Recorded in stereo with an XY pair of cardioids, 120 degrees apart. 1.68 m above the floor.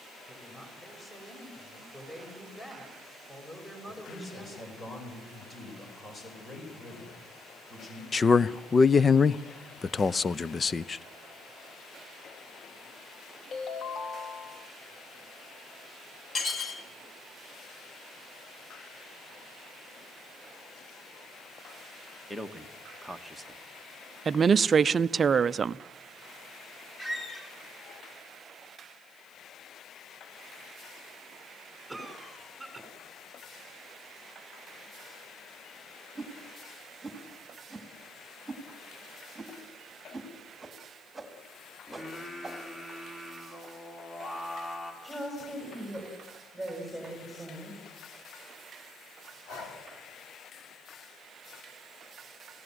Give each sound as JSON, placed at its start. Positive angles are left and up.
{"t": 0.3, "sound": "a woman speaking", "azimuth_deg": 5, "distance_m": 7.0}
{"t": 3.9, "sound": "a man speaking", "azimuth_deg": 25, "distance_m": 7.5}
{"t": 8.1, "sound": "a man speaking", "azimuth_deg": 20, "distance_m": 0.7}
{"t": 13.5, "sound": "a ringtone", "azimuth_deg": 50, "distance_m": 2.0}
{"t": 16.4, "sound": "dishes clattering", "azimuth_deg": 35, "distance_m": 3.5}
{"t": 22.3, "sound": "a man speaking", "azimuth_deg": -5, "distance_m": 1.7}
{"t": 24.2, "sound": "a woman speaking", "azimuth_deg": -35, "distance_m": 0.6}
{"t": 27.0, "sound": "a squeak", "azimuth_deg": 5, "distance_m": 7.0}
{"t": 31.9, "sound": "a cough", "azimuth_deg": -10, "distance_m": 7.0}
{"t": 36.1, "sound": "a whoosh", "azimuth_deg": -20, "distance_m": 3.0}
{"t": 41.9, "sound": "singing", "azimuth_deg": 15, "distance_m": 5.5}
{"t": 45.0, "sound": "a woman speaking", "azimuth_deg": -5, "distance_m": 7.5}
{"t": 49.5, "sound": "breathing", "azimuth_deg": 65, "distance_m": 5.5}